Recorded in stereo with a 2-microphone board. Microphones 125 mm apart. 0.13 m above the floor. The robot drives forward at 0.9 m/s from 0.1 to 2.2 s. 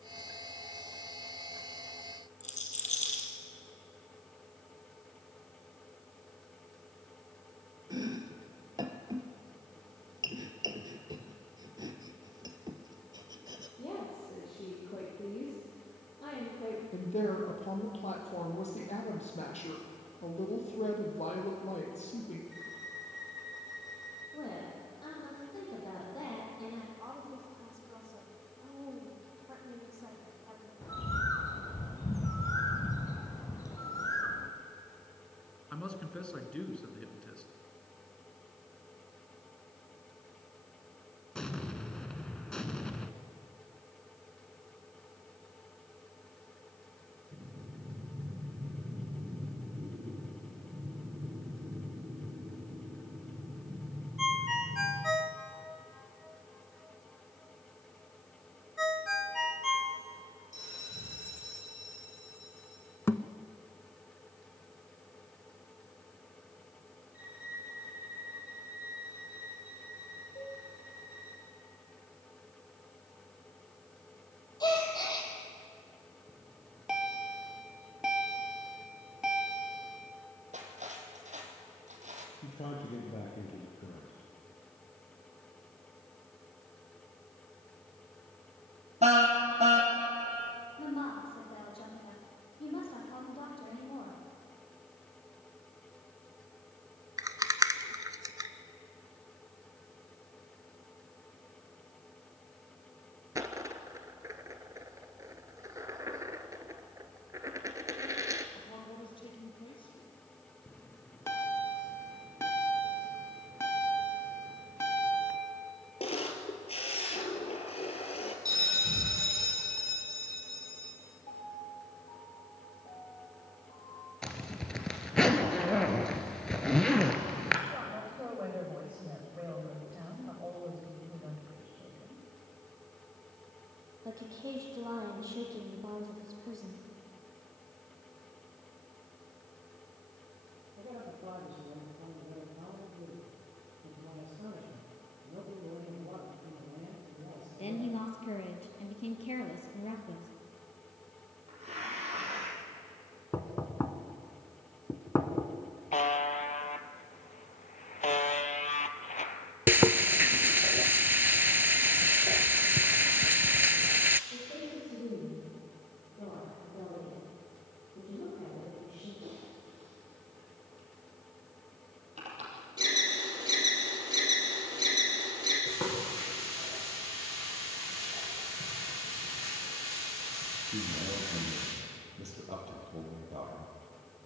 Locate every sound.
2.4 s a rattle: 75° left (ahead or behind), 2.5 m
7.9 s chopping: 35° right (ahead or behind), 1.3 m
13.8 s a woman speaking: 40° left (ahead or behind), 4.5 m
16.9 s a woman speaking: 65° left (ahead or behind), 4 m
22.5 s a violin: centre (ahead or behind), 3 m
24.3 s a woman speaking: 35° left (ahead or behind), 6 m
27.0 s a woman speaking: 20° right (ahead or behind), 7.5 m
30.8 s a bird: 25° left (ahead or behind), 2.5 m
35.7 s a man speaking: 10° left (ahead or behind), 2.0 m
41.4 s an explosion: 5° left (ahead or behind), 1.2 m
47.3 s breathing: 45° right (ahead or behind), 2.5 m
54.2 s a ringtone: 5° right (ahead or behind), 1.3 m
60.5 s a bell: 75° left (ahead or behind), 6 m
63.1 s a thud: 20° left (ahead or behind), 0.7 m
67.1 s a violin: 15° right (ahead or behind), 3.5 m
70.3 s a cowbell: 75° left (ahead or behind), 6 m
74.6 s a gasp: 35° left (ahead or behind), 3 m
76.3 s a bell: 5° right (ahead or behind), 1.8 m
80.5 s cutlery clinking: 70° right (ahead or behind), 2.5 m
82.3 s a man speaking: 60° left (ahead or behind), 3 m
89.0 s a car horn: 65° right (ahead or behind), 4 m
90.8 s a woman speaking: 45° left (ahead or behind), 6 m
97.2 s a rattle: 30° right (ahead or behind), 0.8 m
103.3 s a dropped coin: 25° right (ahead or behind), 1.1 m
108.5 s a woman speaking: 45° left (ahead or behind), 4 m
110.7 s a bell: 20° left (ahead or behind), 1.4 m
116.0 s a camera shutter: 55° left (ahead or behind), 2 m
118.5 s a bell: 30° right (ahead or behind), 3.5 m
121.3 s a piano: 60° left (ahead or behind), 3.5 m
124.2 s a zipper: 5° left (ahead or behind), 1.7 m
127.7 s a woman speaking: 15° right (ahead or behind), 9.5 m
134.1 s a woman speaking: 30° right (ahead or behind), 4 m
140.8 s a man speaking: 70° right (ahead or behind), 4.5 m
147.6 s a woman speaking: 55° left (ahead or behind), 2.5 m
151.5 s tearing paper: 60° right (ahead or behind), 3 m
153.3 s knocking: 20° left (ahead or behind), 1.2 m
155.9 s a buzzer: 80° left, 0.8 m
159.7 s frying: 15° right (ahead or behind), 0.5 m
164.3 s a woman speaking: 65° left (ahead or behind), 9.5 m
169.2 s typing on a keyboard: 60° right (ahead or behind), 5 m
172.8 s an alarm: 35° right (ahead or behind), 5 m
175.7 s frying: 30° left (ahead or behind), 7.5 m
180.7 s a man speaking: 65° right (ahead or behind), 4 m